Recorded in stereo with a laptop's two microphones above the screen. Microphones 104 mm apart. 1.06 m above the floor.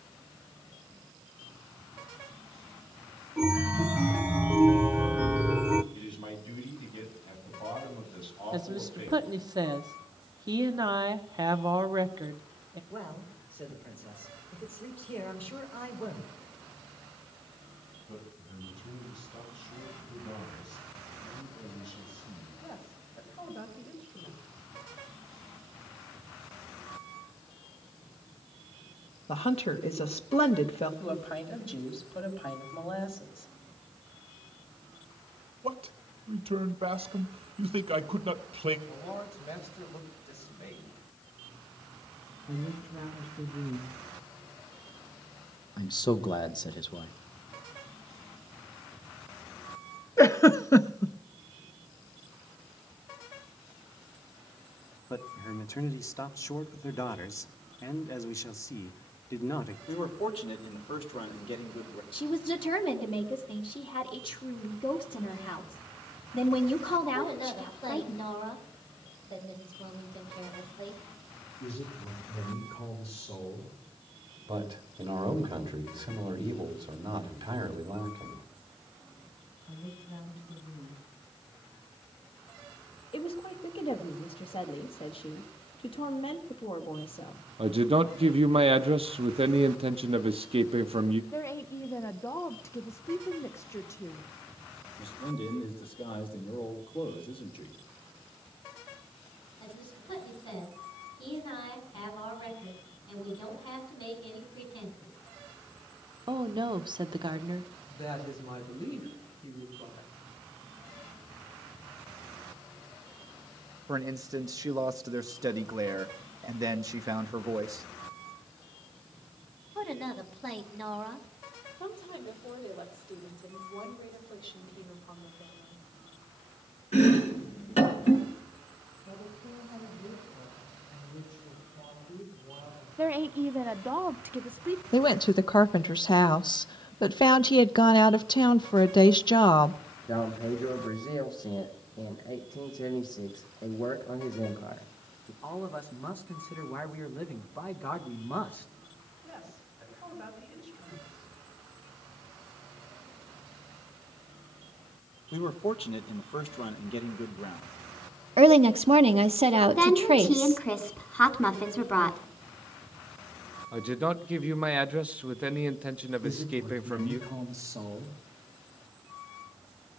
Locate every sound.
3.4 s a chime: 10° right (ahead or behind), 0.9 m
5.9 s a man speaking: 50° left (ahead or behind), 7 m
8.5 s a woman speaking: 40° right (ahead or behind), 0.7 m
12.9 s a man speaking: 15° left (ahead or behind), 3.5 m
18.1 s a man speaking: 45° left (ahead or behind), 6.5 m
22.6 s a woman speaking: 75° left (ahead or behind), 4.5 m
29.3 s a woman speaking: 75° left (ahead or behind), 1.5 m
31.0 s a woman speaking: 65° left (ahead or behind), 4.5 m
35.6 s a man speaking: 65° right (ahead or behind), 1.0 m
38.9 s a man speaking: 80° left, 5.5 m
42.5 s a woman speaking: centre (ahead or behind), 1.5 m
45.8 s a man speaking: 45° left (ahead or behind), 0.9 m
50.2 s a giggle: 30° left (ahead or behind), 0.6 m
55.1 s a man speaking: 30° left (ahead or behind), 1.1 m
59.9 s a man speaking: 65° left (ahead or behind), 2.5 m
62.1 s a woman speaking: 60° left (ahead or behind), 2.5 m
67.1 s a woman speaking: 45° left (ahead or behind), 4 m
71.6 s a man speaking: 75° left (ahead or behind), 3.5 m
74.5 s a man speaking: 45° right (ahead or behind), 2 m
79.7 s a woman speaking: 75° left (ahead or behind), 8 m
83.1 s a woman speaking: 60° left (ahead or behind), 1.6 m
87.6 s a man speaking: 65° right (ahead or behind), 0.5 m
91.3 s a woman speaking: 25° left (ahead or behind), 0.6 m
95.0 s a man speaking: 60° left (ahead or behind), 1.8 m
99.6 s a woman speaking: 50° left (ahead or behind), 8 m
106.3 s a woman speaking: 45° right (ahead or behind), 0.8 m
107.9 s a woman speaking: 40° left (ahead or behind), 6.5 m
113.9 s a man speaking: 35° right (ahead or behind), 0.5 m
119.8 s a woman speaking: centre (ahead or behind), 1.8 m
121.8 s a woman speaking: 45° left (ahead or behind), 3 m
126.9 s chopping: 85° left, 6.5 m
129.1 s a woman speaking: 50° left (ahead or behind), 4 m
133.0 s a woman speaking: 20° right (ahead or behind), 0.6 m
134.9 s a woman speaking: 45° left (ahead or behind), 0.6 m
140.1 s a man speaking: 40° left (ahead or behind), 1.3 m
145.4 s a man speaking: 15° left (ahead or behind), 1.2 m
149.2 s a woman speaking: 5° right (ahead or behind), 4 m
155.3 s a man speaking: 70° left (ahead or behind), 0.7 m
158.4 s a woman speaking: 75° right (ahead or behind), 0.5 m
159.8 s a woman speaking: 20° left (ahead or behind), 2 m
163.7 s a man speaking: 15° right (ahead or behind), 0.6 m
166.2 s a man speaking: 30° right (ahead or behind), 1.4 m